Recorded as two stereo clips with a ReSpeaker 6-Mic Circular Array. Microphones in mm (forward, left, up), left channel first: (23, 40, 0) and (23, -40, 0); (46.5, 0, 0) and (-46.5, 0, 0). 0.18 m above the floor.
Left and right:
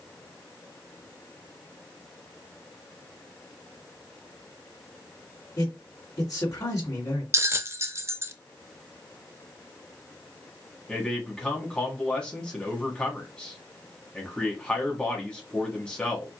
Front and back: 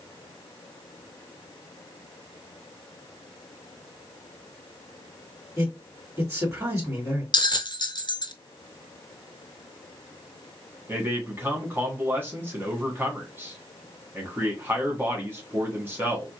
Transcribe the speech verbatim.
It, it surprised me very. And they become convalescents and overcomers and create higher bodies for themselves.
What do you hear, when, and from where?
5.6 s a man speaking: 125° left, 2 m
7.3 s a bell: 35° right, 0.5 m
10.9 s a man speaking: 155° left, 1.2 m